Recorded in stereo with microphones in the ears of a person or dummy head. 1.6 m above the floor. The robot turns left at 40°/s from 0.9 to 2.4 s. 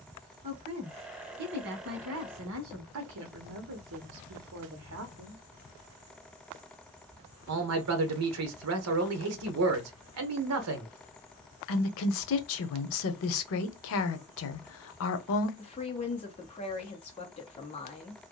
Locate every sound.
0.4 s a woman speaking: 35° right, 1.2 m; by 2.8 s 95° right, 1.2 m
2.9 s a woman speaking: 65° right (ahead or behind), 1.1 m
7.5 s a man speaking: 75° right (ahead or behind), 0.8 m
11.7 s a woman speaking: 70° left (ahead or behind), 0.7 m
15.6 s a woman speaking: 30° left (ahead or behind), 0.7 m